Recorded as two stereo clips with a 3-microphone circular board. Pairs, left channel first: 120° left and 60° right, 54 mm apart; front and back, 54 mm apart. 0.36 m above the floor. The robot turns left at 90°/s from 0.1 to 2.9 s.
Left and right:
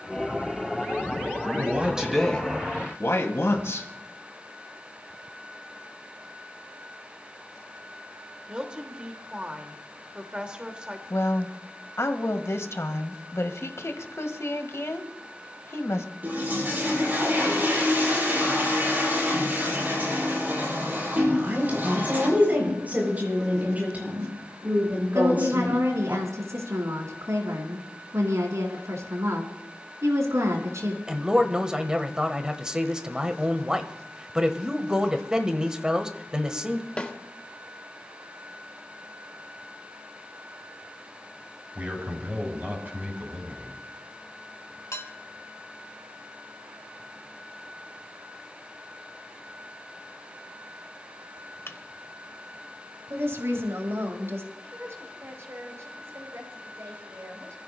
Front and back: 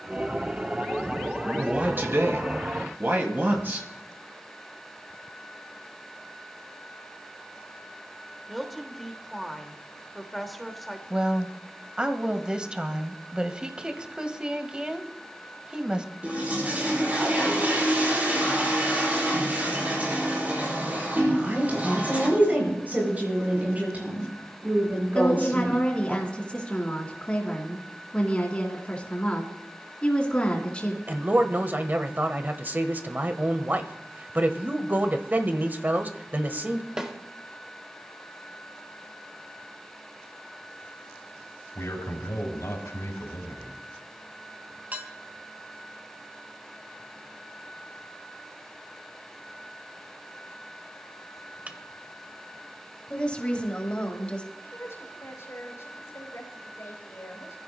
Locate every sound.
1.6 s a man speaking: 100° right, 2 m; by 3.9 s 140° left, 2 m
8.5 s a woman speaking: 85° right, 1.4 m
11.1 s a woman speaking: 110° left, 1.5 m
16.2 s a toilet flushing: 115° right, 7 m
21.3 s a woman speaking: 120° right, 7 m
25.1 s a woman speaking: 65° right, 3.5 m
31.1 s a man speaking: 135° right, 1.2 m
37.0 s a snare drum: 130° left, 1.5 m
41.8 s a man speaking: 5° right, 5 m
44.9 s dishes clattering: 130° left, 1.3 m
51.7 s a microwave: 130° left, 0.9 m
53.1 s a woman speaking: 60° right, 2 m
54.6 s a woman speaking: 25° right, 5 m